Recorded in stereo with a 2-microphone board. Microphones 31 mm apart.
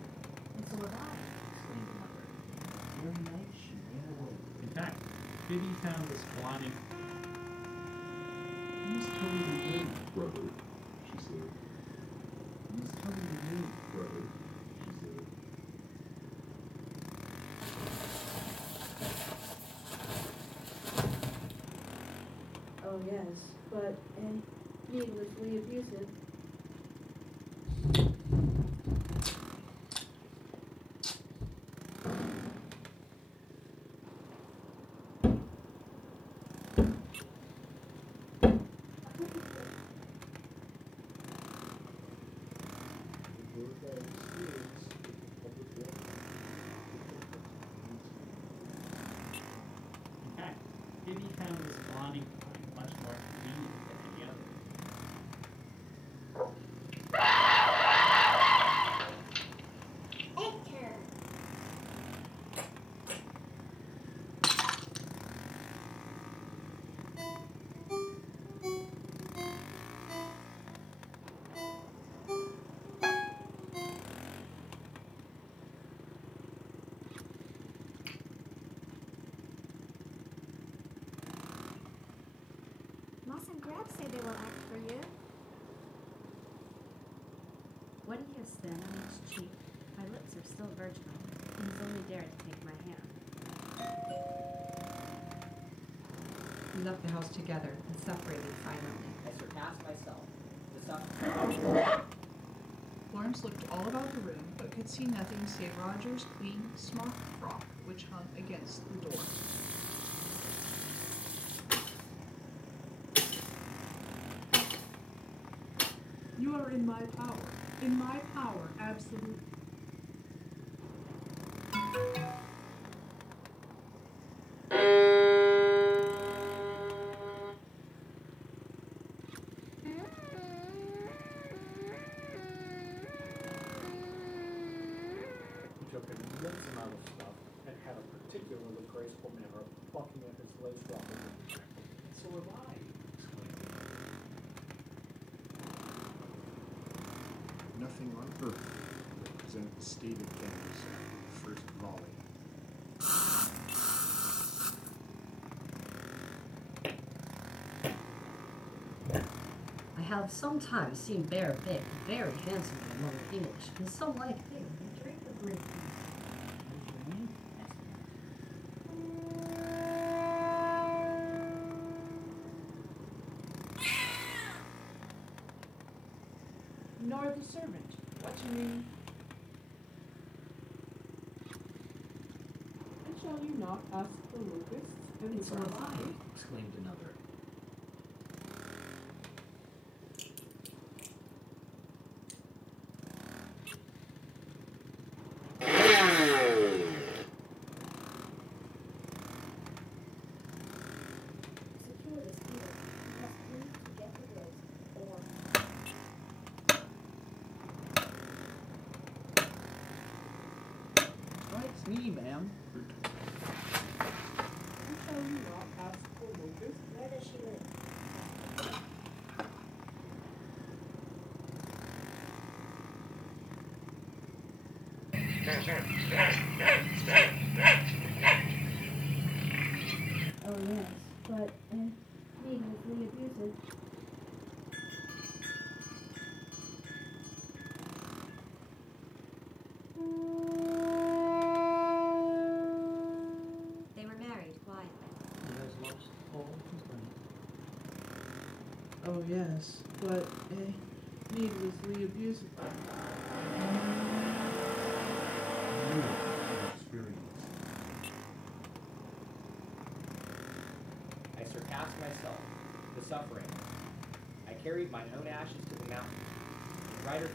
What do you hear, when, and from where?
0.5 s a man speaking: 65° right (ahead or behind), 5 m
2.7 s a man speaking: 60° right (ahead or behind), 3 m
4.6 s a man speaking: 45° right (ahead or behind), 2.5 m
6.9 s a trumpet: 50° right (ahead or behind), 0.5 m
8.8 s a man speaking: 45° right (ahead or behind), 3 m
12.7 s a man speaking: 65° right (ahead or behind), 3.5 m
17.6 s crumpling: 5° right (ahead or behind), 1.2 m
22.8 s a woman speaking: 75° right (ahead or behind), 5 m
27.7 s chewing: 25° left (ahead or behind), 1.4 m
32.0 s an explosion: 50° left (ahead or behind), 0.9 m
35.2 s a thud: 45° left (ahead or behind), 0.9 m
39.0 s laughter: 55° right (ahead or behind), 5 m
43.2 s a man speaking: 65° right (ahead or behind), 3.5 m
50.2 s a man speaking: 60° right (ahead or behind), 3 m
56.4 s a scream: 20° left (ahead or behind), 1.3 m
60.4 s a child speaking: 15° right (ahead or behind), 2 m
62.5 s a camera shutter: 65° right (ahead or behind), 5.5 m
64.4 s breaking glass: 10° left (ahead or behind), 1.0 m
67.2 s a ringtone: 20° right (ahead or behind), 1.1 m
73.0 s a piano: 15° right (ahead or behind), 0.5 m
78.0 s a finger snap: 60° right (ahead or behind), 3 m
83.2 s a woman speaking: 10° left (ahead or behind), 1.0 m
88.1 s a woman speaking: 35° right (ahead or behind), 2 m
93.8 s a doorbell: 75° right (ahead or behind), 5.5 m
96.7 s a woman speaking: 30° right (ahead or behind), 1.9 m
99.2 s a man speaking: 65° right (ahead or behind), 5.5 m
101.2 s a zipper: 40° left (ahead or behind), 1.4 m
103.1 s a woman speaking: 5° right (ahead or behind), 1.3 m
109.1 s a running tap: 45° right (ahead or behind), 1.4 m
111.7 s a pop: 55° left (ahead or behind), 0.9 m
116.4 s a woman speaking: 10° left (ahead or behind), 1.3 m
121.7 s an alarm: 25° right (ahead or behind), 1.6 m
124.7 s a violin: 75° right (ahead or behind), 3 m
129.8 s a squeak: 55° left (ahead or behind), 0.7 m
135.8 s a man speaking: 75° right (ahead or behind), 5.5 m
142.0 s a man speaking: 45° right (ahead or behind), 3.5 m
147.7 s a man speaking: 10° left (ahead or behind), 1.1 m
153.0 s a splash: 20° right (ahead or behind), 0.5 m
156.8 s a clap: 65° right (ahead or behind), 2.5 m
160.0 s a man speaking: 30° left (ahead or behind), 1.9 m
164.5 s a woman speaking: 45° right (ahead or behind), 4 m
166.6 s a man speaking: 80° right, 5.5 m
168.8 s a flute: 45° right (ahead or behind), 2.5 m
173.8 s a baby crying: 15° left (ahead or behind), 1.9 m
177.0 s a woman speaking: 50° right (ahead or behind), 2 m
183.0 s a woman speaking: 65° right (ahead or behind), 4 m
185.3 s a man speaking: 65° right (ahead or behind), 4.5 m
190.1 s a crack: 10° right (ahead or behind), 2.5 m
195.6 s a blender: 45° right (ahead or behind), 1.2 m
201.8 s a woman speaking: 60° right (ahead or behind), 3 m
205.5 s a clunk: 5° left (ahead or behind), 0.6 m
211.4 s a woman speaking: 25° right (ahead or behind), 1.5 m
213.0 s footsteps: 20° right (ahead or behind), 0.6 m; by 214.5 s 75° right (ahead or behind), 1.1 m
214.9 s a woman speaking: 60° right (ahead or behind), 2.5 m
216.9 s a woman speaking: 5° right (ahead or behind), 2 m
218.6 s dishes clattering: 10° right (ahead or behind), 0.7 m
225.1 s a bird: 40° right (ahead or behind), 0.7 m
230.4 s a woman speaking: 70° right (ahead or behind), 5.5 m
234.7 s a doorbell: 60° right (ahead or behind), 4.5 m
240.0 s a flute: 40° right (ahead or behind), 0.9 m
244.0 s a woman speaking: 25° right (ahead or behind), 1.6 m
245.4 s a man speaking: 30° left (ahead or behind), 1.3 m
249.0 s a woman speaking: 35° right (ahead or behind), 1.7 m
252.6 s a blender: 65° right (ahead or behind), 2.5 m
255.7 s a man speaking: 50° right (ahead or behind), 2.5 m
261.4 s a man speaking: 65° right (ahead or behind), 2.5 m